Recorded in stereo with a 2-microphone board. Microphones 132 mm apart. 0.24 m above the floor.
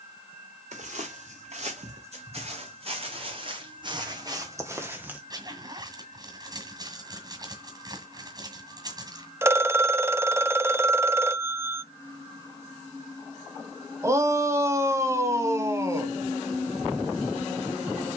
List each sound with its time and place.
0.7 s footsteps: 60° right (ahead or behind), 3.5 m; by 5.2 s 10° right (ahead or behind), 1.5 m
5.3 s a zipper: 30° right (ahead or behind), 1.9 m
9.4 s a phone ringing: 20° right (ahead or behind), 0.5 m
14.0 s a shout: 20° right (ahead or behind), 1.4 m